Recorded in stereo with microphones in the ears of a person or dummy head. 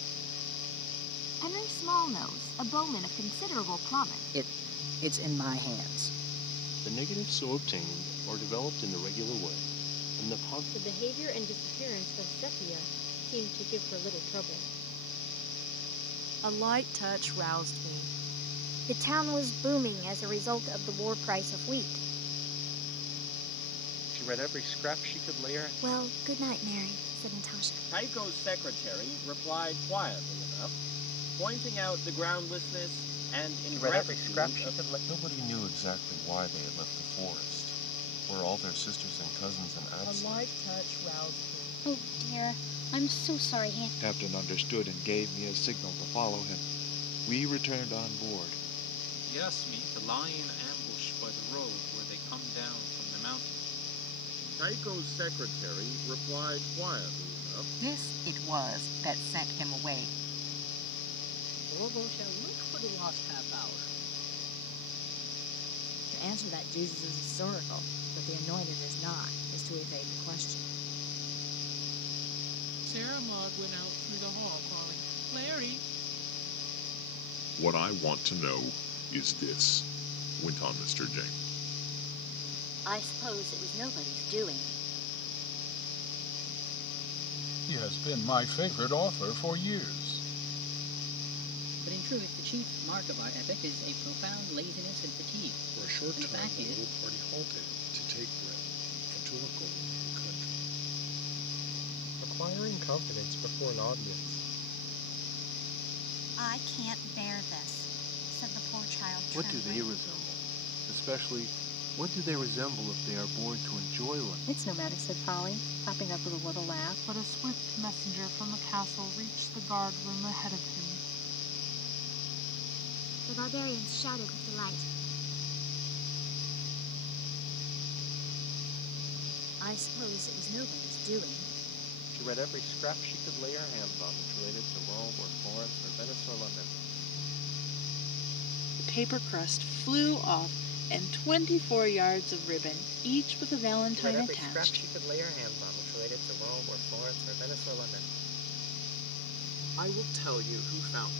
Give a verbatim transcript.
Henry Smallnose, a bowman of considerable promise. It, it's in my hands. The negatives so obtained are developed in the regular way, and the positive... The behavior and disappearance of Sepia seemed to give her little trouble. A light touch roused me. The town was booming as a result of the war price of wheat. She read every scrap she could lay her... Well, good night, Mary, said Natasha. Tycho's secretary replied quietly enough, pointing out the groundlessness and ingratitude of... Nobody knew exactly why they had left the forest, where all their sisters and cousins and aunts... A light touch roused me. Oh, dear. I'm so sorry, Hank. Captain understood and gave me a signal to follow him. We returned on board. He asked me to lie in ambush by the road where they come down from the mountain. Tycho's secretary replied quietly enough. This it was that sent him away. Orville shall look for the lost half hour. To answer that Jesus is historical, but the anointed is not, is to evade the question. Sarah Maud went out through the hall calling, Larry. What I want to know is this, went on Mister James. I suppose it was nobody's doing. He has been my favorite author for years. But in truth, the chief mark of our epic is a profound laziness and fatigue. For a short time, the little party halted to take breath and to look over the new country. Acquiring confidence before an audience. I can't bear this, said the poor child. What do they resemble? Especially, what do they resemble if they are born to enjoy life? It's no matter, said Polly, popping up with a little laugh. But a swift messenger from the castle reached the guard room ahead of him. The barbarians shouted with delight. I suppose it was nobody's doing. She read every scrap she could lay her hands on, which related to Rome or Florence or Venice or London. The paper crust flew off, and twenty-four yards of ribbon, each with a valentine attached. She read every scrap she could lay her hands on, which related to Rome or Florence or Venice or London. I will tell you who found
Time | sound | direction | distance
1.4 | a woman speaking | 20° left (ahead or behind) | ?
4.3 | a man speaking | 20° right (ahead or behind) | ?
6.8 | a man speaking | 20° left (ahead or behind) | ?
10.7 | a woman speaking | 40° left (ahead or behind) | ?
16.4 | a woman speaking | 65° right (ahead or behind) | ?
18.9 | a woman speaking | 15° right (ahead or behind) | ?
24.1 | a man speaking | centre (ahead or behind) | ?
25.8 | a woman speaking | 55° right (ahead or behind) | ?
27.9 | a man speaking | 10° left (ahead or behind) | ?
33.7 | a man speaking | 20° left (ahead or behind) | ?
35.1 | a man speaking | 35° left (ahead or behind) | ?
40.0 | a woman speaking | 60° left (ahead or behind) | ?
41.9 | a woman speaking | 25° left (ahead or behind) | ?
44.0 | a man speaking | 30° left (ahead or behind) | ?
49.3 | a man speaking | 85° left | ?
54.6 | a man speaking | 20° right (ahead or behind) | ?
57.8 | a woman speaking | 20° right (ahead or behind) | ?
61.7 | a man speaking | 80° left | ?
66.1 | a woman speaking | 60° left (ahead or behind) | ?
72.9 | a woman speaking | 65° right (ahead or behind) | ?
77.6 | a man speaking | 70° left (ahead or behind) | ?
82.8 | a woman speaking | centre (ahead or behind) | ?
87.7 | a man speaking | 20° left (ahead or behind) | ?
91.9 | a man speaking | 60° right (ahead or behind) | ?
95.8 | a man speaking | 50° right (ahead or behind) | ?
102.2 | a man speaking | 80° left | ?
106.4 | a woman speaking | 65° left (ahead or behind) | ?
109.3 | a man speaking | 15° right (ahead or behind) | ?
114.5 | a woman speaking | 20° left (ahead or behind) | ?
117.1 | a woman speaking | 15° right (ahead or behind) | ?
123.3 | a woman speaking | 25° left (ahead or behind) | ?
129.6 | a woman speaking | 60° right (ahead or behind) | ?
132.1 | a man speaking | 30° left (ahead or behind) | ?
138.8 | a woman speaking | 40° left (ahead or behind) | ?
143.9 | a man speaking | 55° right (ahead or behind) | ?
149.8 | a woman speaking | 85° right | ?